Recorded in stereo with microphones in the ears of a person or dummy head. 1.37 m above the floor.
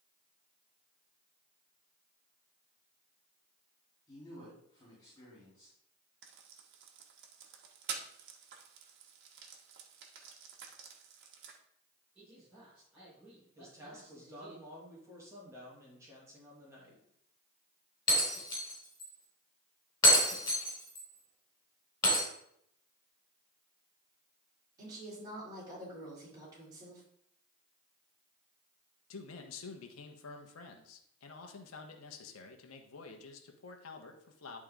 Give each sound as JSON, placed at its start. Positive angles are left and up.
{"t": 4.1, "sound": "a man speaking", "side_deg": 20, "distance_m": 3.5}
{"t": 6.2, "sound": "frying", "side_deg": -65, "distance_m": 1.5}
{"t": 12.2, "sound": "a man speaking", "side_deg": -10, "distance_m": 5.0}
{"t": 13.6, "sound": "a man speaking", "side_deg": -15, "distance_m": 2.5}
{"t": 18.1, "sound": "breaking glass", "side_deg": 20, "distance_m": 3.5}
{"t": 24.8, "sound": "a woman speaking", "side_deg": -25, "distance_m": 4.5}
{"t": 29.1, "sound": "a man speaking", "side_deg": 85, "distance_m": 1.3}